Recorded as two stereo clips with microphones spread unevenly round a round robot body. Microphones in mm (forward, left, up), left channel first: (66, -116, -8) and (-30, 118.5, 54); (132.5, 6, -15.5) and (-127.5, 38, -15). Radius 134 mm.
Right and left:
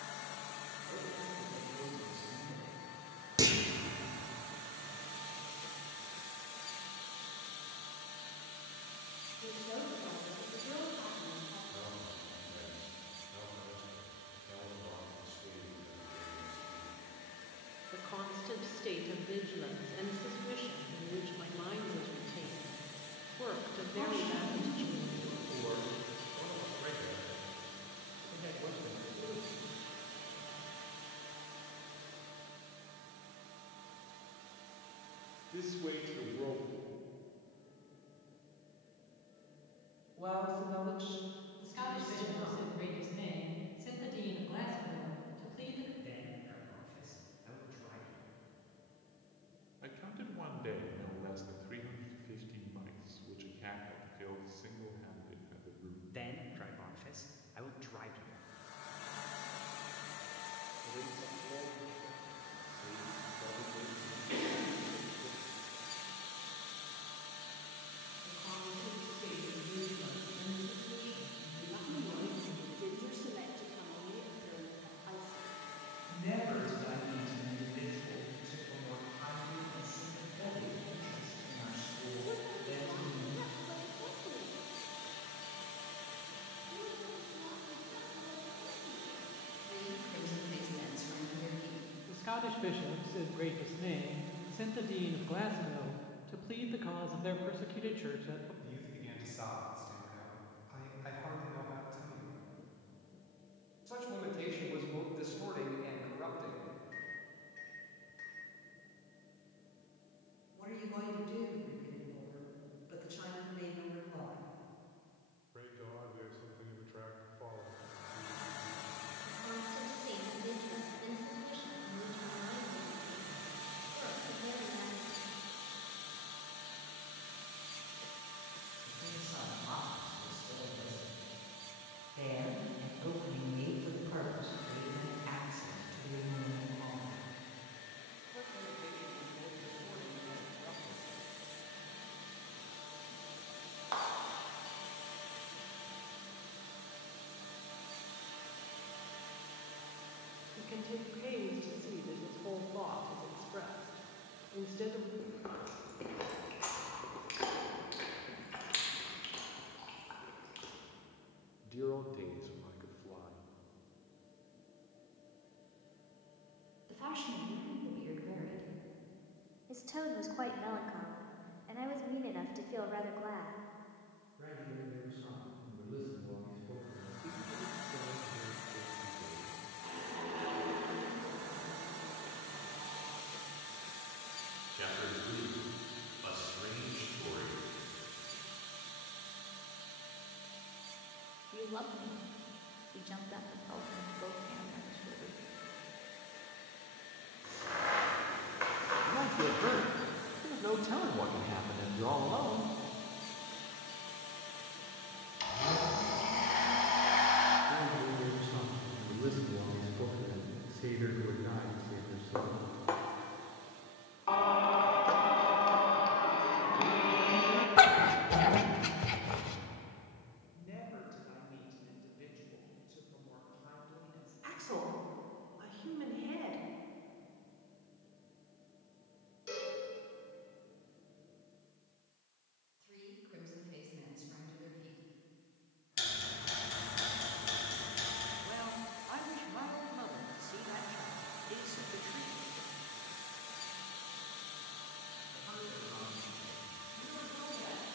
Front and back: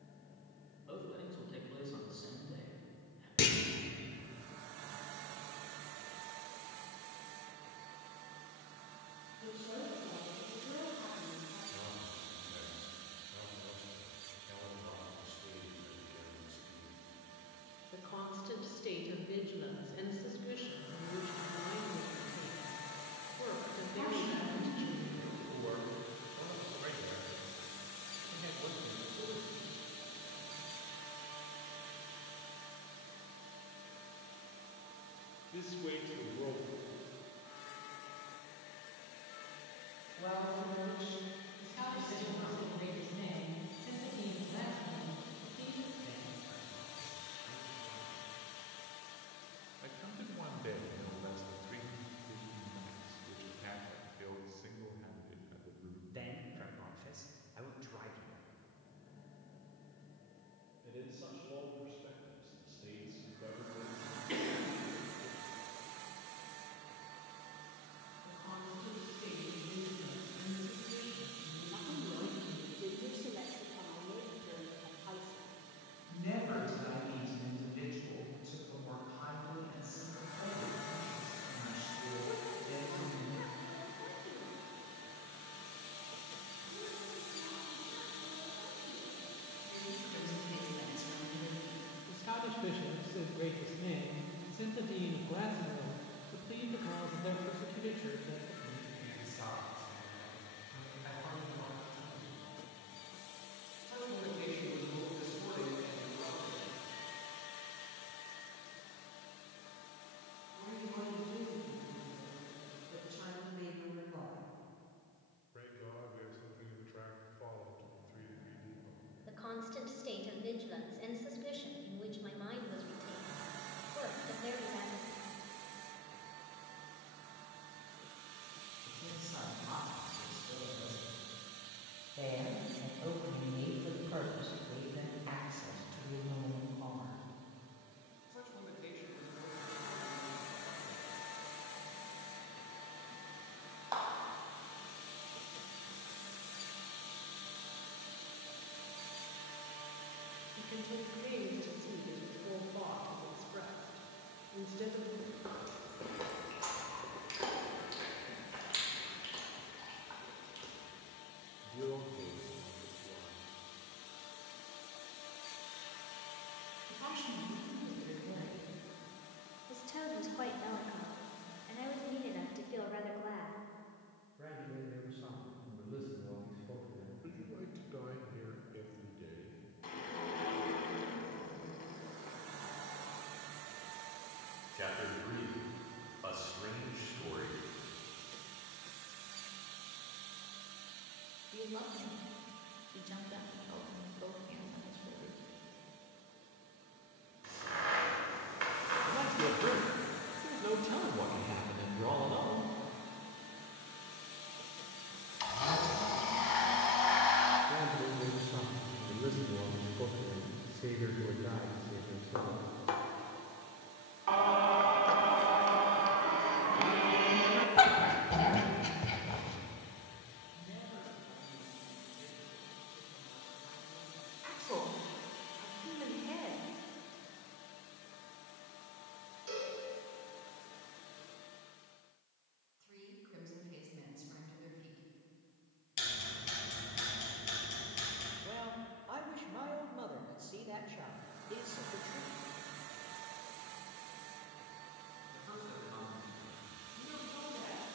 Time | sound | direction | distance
0.9 | a man speaking | 80° left | 4 m
3.4 | a clunk | 30° left | 0.9 m
9.4 | a woman speaking | 75° right | 3.5 m
11.7 | a man speaking | 160° left | 1.9 m
17.9 | a woman speaking | 5° right | 1.0 m
23.9 | a woman speaking | 150° right | 2.5 m
25.2 | a man speaking | 150° left | 1.5 m
29.2 | a woman speaking | 150° left | 1.1 m
35.5 | a man speaking | 25° left | 1.3 m
40.2 | a woman speaking | 35° left | 2.5 m
41.6 | a man speaking | 50° right | 3.5 m
46.0 | a man speaking | 40° left | 4 m
49.8 | a man speaking | 160° left | 1.0 m
56.1 | a man speaking | 125° right | 1.0 m
60.8 | a man speaking | 135° right | 1.2 m
64.3 | a cough | 85° left | 3.5 m
68.2 | a woman speaking | 10° left | 4 m
71.7 | a woman speaking | 135° left | 1.1 m
76.1 | a woman speaking | 30° right | 2.5 m
82.2 | a woman speaking | 15° right | 1.2 m
86.7 | a woman speaking | 165° left | 3 m
89.6 | a woman speaking | 15° right | 2.5 m
92.1 | a man speaking | 35° right | 0.7 m
98.6 | a man speaking | 15° left | 2.5 m
103.9 | a man speaking | 15° left | 3 m
106.9 | a microwave | 75° right | 2.5 m
110.5 | a woman speaking | 115° right | 3.5 m
115.5 | a man speaking | 35° left | 1.4 m
119.3 | a woman speaking | 80° left | 1.7 m
128.8 | a man speaking | 95° left | 3.5 m
132.2 | a woman speaking | 105° left | 2 m
138.3 | a man speaking | 10° left | 1.9 m
143.9 | a clap | 100° left | 2 m
150.6 | a woman speaking | 155° right | 1.2 m
155.2 | chewing | 125° right | 1.7 m
161.6 | a man speaking | 65° right | 0.7 m
166.9 | a woman speaking | 150° left | 1.6 m
169.7 | a woman speaking | 20° left | 0.9 m
174.4 | a man speaking | 90° left | 2 m
177.2 | a man speaking | 115° left | 0.9 m
179.8 | a whoosh | 55° left | 0.5 m
184.7 | a man speaking | 100° left | 2 m
191.5 | a woman speaking | 150° right | 1.0 m
197.4 | a crack | 160° right | 1.4 m
199.1 | a man speaking | 155° right | 0.8 m
205.4 | a blender | 10° right | 1.4 m
207.7 | a man speaking | 105° left | 1.2 m
212.3 | dishes clattering | 5° right | 0.9 m
214.3 | singing | 145° right | 0.6 m
217.8 | a dog barking | 75° right | 0.7 m
220.5 | a woman speaking | 45° right | 1.2 m
224.4 | a woman speaking | 90° left | 1.4 m
229.5 | a cowbell | 150° right | 3 m
232.8 | a woman speaking | 165° left | 2.5 m
236.0 | ticking | 30° right | 3.5 m
238.4 | a man speaking | 115° left | 0.9 m
245.3 | a man speaking | 100° left | 3.5 m
246.9 | a woman speaking | 75° left | 3.5 m